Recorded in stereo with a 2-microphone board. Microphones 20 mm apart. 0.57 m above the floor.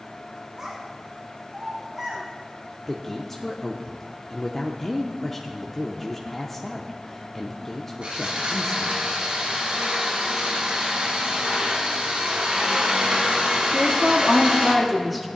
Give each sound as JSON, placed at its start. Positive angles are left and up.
{"t": 0.6, "sound": "a child speaking", "side_deg": -30, "distance_m": 1.3}
{"t": 2.8, "sound": "a man speaking", "side_deg": 10, "distance_m": 0.8}
{"t": 8.0, "sound": "sawing", "side_deg": -90, "distance_m": 3.5}
{"t": 13.7, "sound": "a woman speaking", "side_deg": 0, "distance_m": 1.2}